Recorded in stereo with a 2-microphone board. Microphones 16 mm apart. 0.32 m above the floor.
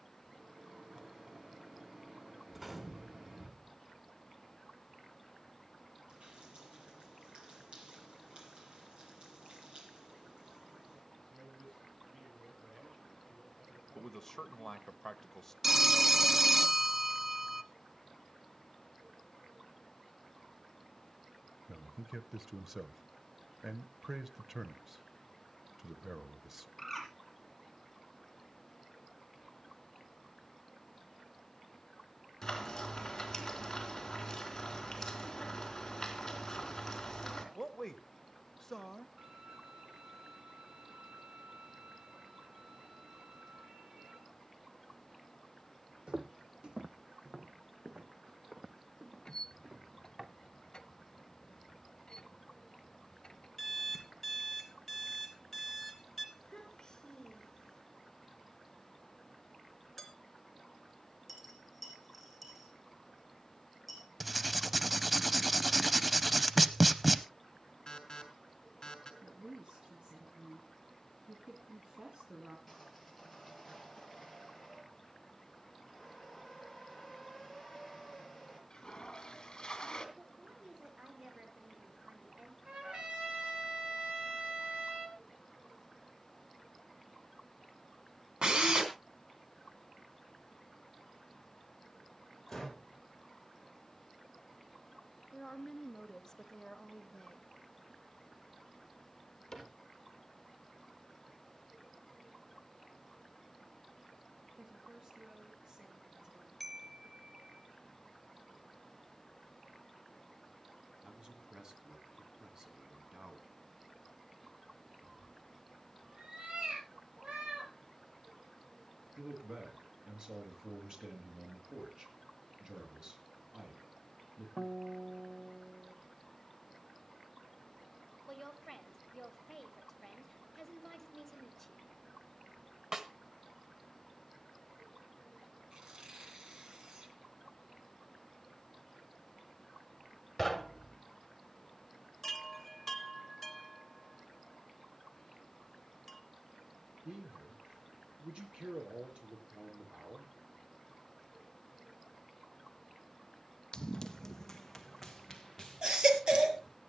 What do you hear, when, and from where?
0.3 s a microwave: 40° right (ahead or behind), 2.5 m
2.5 s a gunshot: 25° right (ahead or behind), 2 m
6.1 s dripping: 80° right, 8.5 m
11.2 s a man speaking: 15° right (ahead or behind), 7.5 m
13.9 s a man speaking: 20° left (ahead or behind), 0.9 m
15.6 s a phone ringing: 15° right (ahead or behind), 0.6 m
21.7 s a man speaking: 20° right (ahead or behind), 0.9 m
26.8 s a bird: 15° left (ahead or behind), 4.5 m
32.4 s frying: 30° left (ahead or behind), 3.5 m
37.5 s a man speaking: 20° left (ahead or behind), 0.9 m
39.2 s a violin: 80° right, 1.6 m
46.1 s footsteps: 75° right (ahead or behind), 1.0 m; by 50.2 s 35° right (ahead or behind), 2.5 m
49.2 s a squeak: 50° left (ahead or behind), 0.6 m
53.6 s an alarm clock: 15° left (ahead or behind), 2 m
56.4 s a child speaking: 40° left (ahead or behind), 3.5 m
60.0 s dishes clattering: 5° left (ahead or behind), 2.5 m
61.3 s a dropped coin: centre (ahead or behind), 4 m
64.2 s writing: centre (ahead or behind), 0.7 m
67.9 s an alarm: 40° left (ahead or behind), 3.5 m
69.2 s a woman speaking: 60° right (ahead or behind), 3 m
72.7 s sawing: centre (ahead or behind), 7 m
78.7 s a toilet flushing: 45° left (ahead or behind), 3.5 m
80.2 s a woman speaking: 80° right, 5 m
82.7 s a trumpet: 60° right (ahead or behind), 6 m
88.4 s a drill: 65° right (ahead or behind), 3.5 m
92.5 s a door slam: 20° left (ahead or behind), 8 m
95.3 s a woman speaking: 20° left (ahead or behind), 0.9 m
99.5 s a cupboard door: 35° left (ahead or behind), 4.5 m
104.6 s a woman speaking: 60° right (ahead or behind), 5.5 m
106.6 s a chime: 10° right (ahead or behind), 1.1 m
111.0 s a man speaking: 35° right (ahead or behind), 2.5 m
115.0 s a cat meowing: 75° right (ahead or behind), 5 m
119.2 s a man speaking: 60° right (ahead or behind), 5.5 m
124.6 s a guitar: 5° left (ahead or behind), 2 m
128.3 s a woman speaking: 10° left (ahead or behind), 1.3 m
132.9 s a snare drum: 35° right (ahead or behind), 1.4 m
135.7 s tearing paper: 65° right (ahead or behind), 2 m
140.4 s knocking: 15° left (ahead or behind), 0.8 m
142.2 s a chime: 5° left (ahead or behind), 1.2 m
147.1 s a man speaking: 75° right (ahead or behind), 4.5 m
153.7 s running footsteps: 55° left (ahead or behind), 0.9 m; by 156.7 s 10° left (ahead or behind), 3 m
155.8 s a baby crying: 65° right (ahead or behind), 2 m